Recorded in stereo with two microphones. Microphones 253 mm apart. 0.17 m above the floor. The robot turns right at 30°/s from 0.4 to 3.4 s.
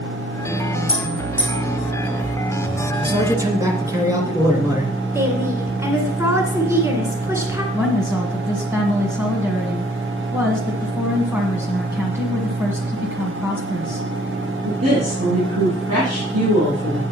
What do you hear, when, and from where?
0.9 s a bell: 40° right (ahead or behind), 7 m; by 1.6 s 60° right (ahead or behind), 7 m
3.0 s a man speaking: 20° right (ahead or behind), 2 m; by 5.0 s 15° right (ahead or behind), 2 m
5.2 s a woman speaking: 10° right (ahead or behind), 2.5 m
7.7 s a woman speaking: 10° right (ahead or behind), 1.7 m
14.7 s a woman speaking: 70° right (ahead or behind), 5.5 m